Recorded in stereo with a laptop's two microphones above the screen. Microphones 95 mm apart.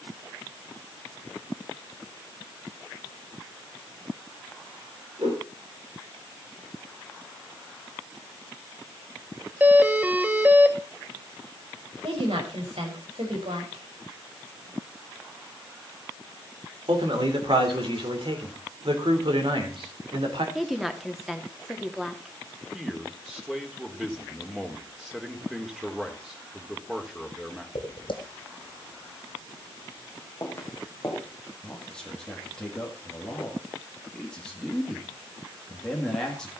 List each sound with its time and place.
5.2 s a whoosh: 85° right, 9 m
9.6 s a doorbell: 15° right (ahead or behind), 1.3 m
12.0 s a woman speaking: 85° right, 5.5 m
16.9 s a man speaking: 70° right (ahead or behind), 4 m
20.6 s a woman speaking: centre (ahead or behind), 2.5 m
22.7 s a man speaking: 5° right (ahead or behind), 3.5 m
27.8 s footsteps: 70° left (ahead or behind), 2.5 m; by 31.3 s 20° left (ahead or behind), 4 m
31.6 s a man speaking: 5° left (ahead or behind), 2 m